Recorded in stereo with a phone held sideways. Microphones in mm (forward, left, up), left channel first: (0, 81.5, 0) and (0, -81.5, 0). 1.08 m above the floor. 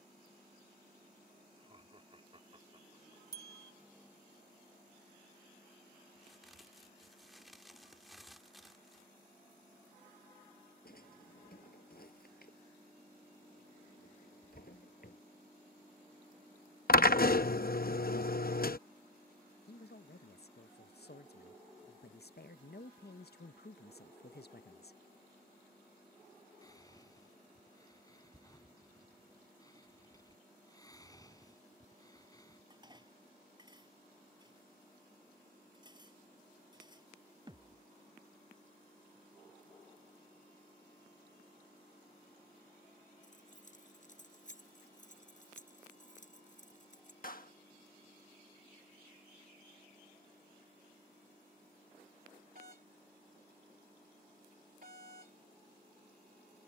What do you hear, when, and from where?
1.6 s laughter: 35° right (ahead or behind)
3.3 s a bell: 65° left (ahead or behind)
6.2 s a crack: centre (ahead or behind)
10.8 s a drawer: 65° left (ahead or behind)
16.9 s a drill: 65° left (ahead or behind)
19.7 s a man speaking: 80° left
26.6 s whispering: 20° left (ahead or behind)
32.7 s dishes clattering: 25° right (ahead or behind)
37.5 s a thud: 25° right (ahead or behind)
43.2 s keys jangling: 50° left (ahead or behind)
47.2 s a clap: 60° left (ahead or behind)
52.5 s a doorbell: 60° right (ahead or behind)